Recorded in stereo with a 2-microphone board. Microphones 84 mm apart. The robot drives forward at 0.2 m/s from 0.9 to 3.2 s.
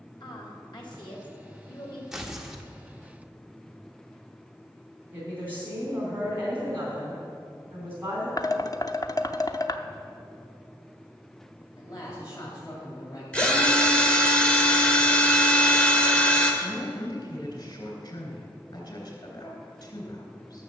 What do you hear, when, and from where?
0.2 s a woman speaking: 60° left (ahead or behind), 2.5 m; by 2.0 s 65° left (ahead or behind), 2.5 m
2.1 s tearing paper: 5° right (ahead or behind), 0.9 m
5.1 s a woman speaking: 20° right (ahead or behind), 4 m
8.4 s dishes clattering: 45° left (ahead or behind), 0.6 m
11.8 s a man speaking: 45° left (ahead or behind), 2.5 m
13.3 s a drill: 10° left (ahead or behind), 1.4 m
16.6 s a woman speaking: 55° left (ahead or behind), 3.5 m